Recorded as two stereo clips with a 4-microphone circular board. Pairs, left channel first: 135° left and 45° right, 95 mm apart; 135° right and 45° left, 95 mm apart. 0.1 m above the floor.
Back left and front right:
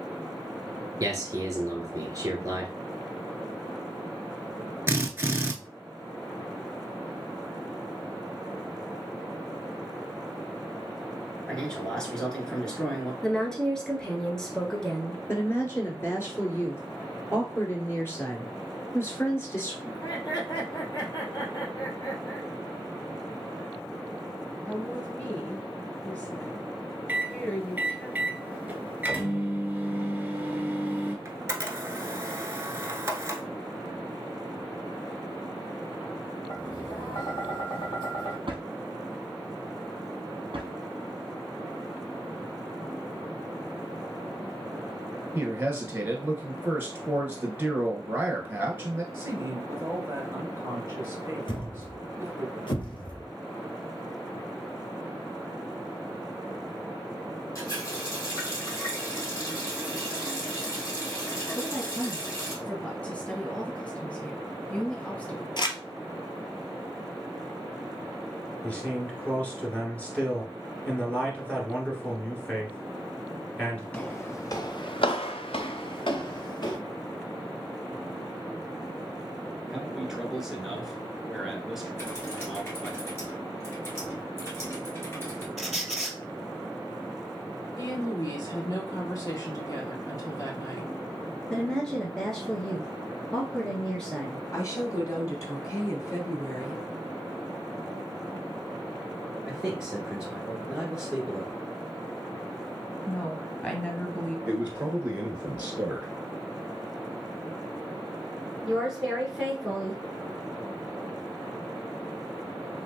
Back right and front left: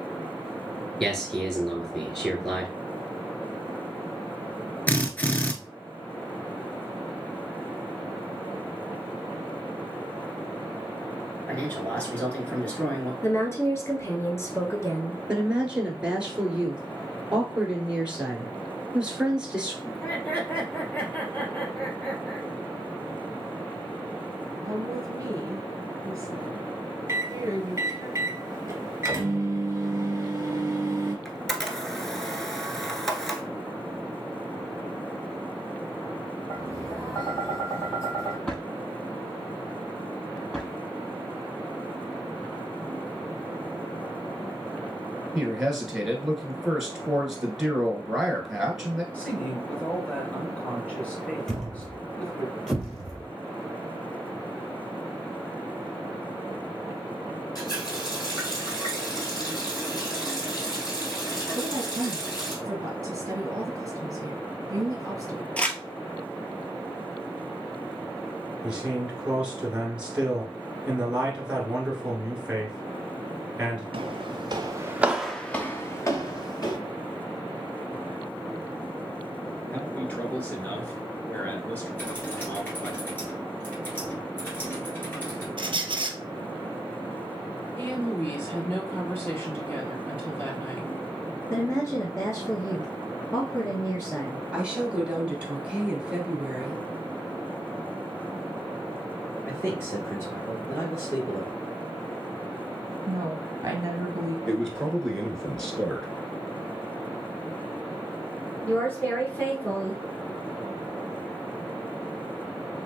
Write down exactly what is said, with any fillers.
Yes, he is in love with me, she replied. Financial loss resulting from destroying what... The mountaineer's companion spoke again. But imagine a bashful youth, awkward and nearsighted, whose friends dis... Come with me. Here you can. Peter hesitated, looking first towards the dear old briar patch and then singing with all that unconscious pathos with Rupert. What did I tell you? For Buck to study all the customs here. The only obstacle. He seemed close to them still, in the light of that wonderful new faith. And troubles enough, we're at Mister He and Louise had no conversation together until that night. But imagine a bashful youth, awkward and nearsighted. I shall go down to Torquay in February. I think, said Prince Harold, that I will sleep alone. No, I never believed. It was probably in from the start. Yours very faithfully,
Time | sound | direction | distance
1.0 | a man speaking | 55° right | 1.8 m
4.9 | a drill | 80° right | 0.5 m
11.5 | a man speaking | 165° right | 1.4 m
13.2 | a woman speaking | 145° right | 1.3 m
15.3 | a woman speaking | 115° left | 1.3 m
19.9 | laughter | 160° left | 1.9 m
24.6 | a woman speaking | 70° left | 1.4 m
27.1 | a microwave | 15° left | 1.0 m
31.2 | a camera shutter | 55° right | 0.7 m
36.5 | tapping | 165° left | 2.5 m
38.5 | a drawer | 55° right | 1.1 m
45.4 | a man speaking | 40° right | 1.1 m
49.1 | a man speaking | 75° right | 1.5 m
51.5 | a thud | 140° left | 1.3 m
57.5 | a running tap | 175° right | 2.5 m
61.5 | a woman speaking | 70° left | 1.6 m
65.6 | crumpling | 150° left | 0.7 m
68.6 | a man speaking | 90° left | 1.2 m
73.9 | footsteps | 65° left | 1.2 m
79.7 | a man speaking | 120° right | 1.1 m
82.0 | typing on a keyboard | 170° left | 2.0 m
85.6 | a squeak | 45° left | 0.7 m
87.8 | a woman speaking | 170° left | 1.9 m
91.5 | a woman speaking | 150° right | 1.3 m
94.5 | a woman speaking | 115° left | 1.5 m
99.5 | a man speaking | 110° right | 1.4 m
103.1 | a woman speaking | 75° left | 1.5 m
104.5 | a man speaking | 60° right | 1.1 m
108.7 | a woman speaking | 115° right | 1.6 m